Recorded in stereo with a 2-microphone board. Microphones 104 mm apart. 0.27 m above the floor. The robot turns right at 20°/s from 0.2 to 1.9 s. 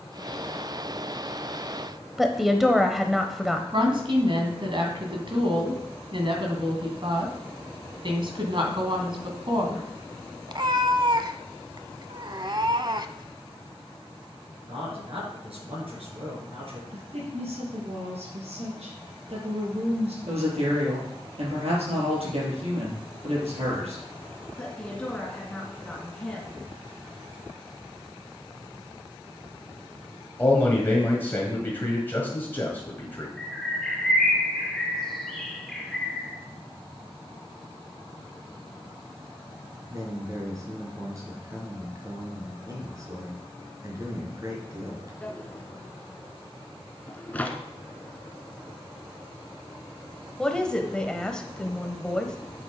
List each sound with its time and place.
2.2 s a woman speaking: centre (ahead or behind), 0.9 m
3.7 s a woman speaking: 55° right (ahead or behind), 2 m
10.5 s a cat meowing: 45° right (ahead or behind), 0.6 m
14.7 s a man speaking: 65° right (ahead or behind), 5 m
16.9 s a woman speaking: 80° right, 5.5 m
20.3 s a woman speaking: 80° right, 5.5 m
24.6 s a woman speaking: 10° left (ahead or behind), 3 m
30.4 s a man speaking: 20° left (ahead or behind), 1.8 m
33.4 s a bird: 5° left (ahead or behind), 2.5 m
39.9 s a man speaking: 35° right (ahead or behind), 4 m
45.2 s a drawer: 15° left (ahead or behind), 1.1 m
50.4 s a woman speaking: 10° left (ahead or behind), 1.1 m